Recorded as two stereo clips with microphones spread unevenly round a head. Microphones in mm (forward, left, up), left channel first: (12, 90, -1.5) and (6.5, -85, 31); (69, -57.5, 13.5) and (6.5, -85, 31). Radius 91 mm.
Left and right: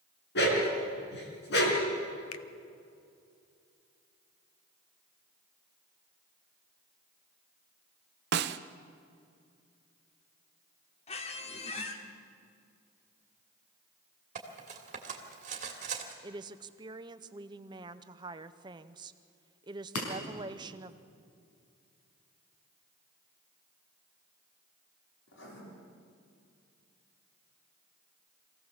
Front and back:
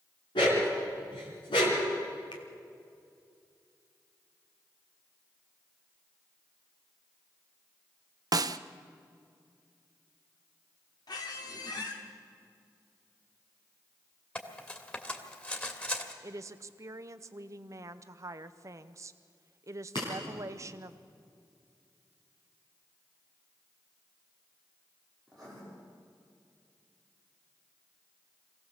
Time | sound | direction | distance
0.3 | a dog barking | 55° left | 4.5 m
2.3 | a finger snap | 85° left | 0.8 m
8.3 | a snare drum | 125° right | 0.7 m
11.1 | a squeak | 35° left | 1.5 m
14.3 | cutlery clinking | 50° right | 2.5 m
16.2 | a woman speaking | 150° right | 0.6 m
19.9 | breaking glass | 85° left | 4.5 m
25.3 | writing | 115° left | 4.5 m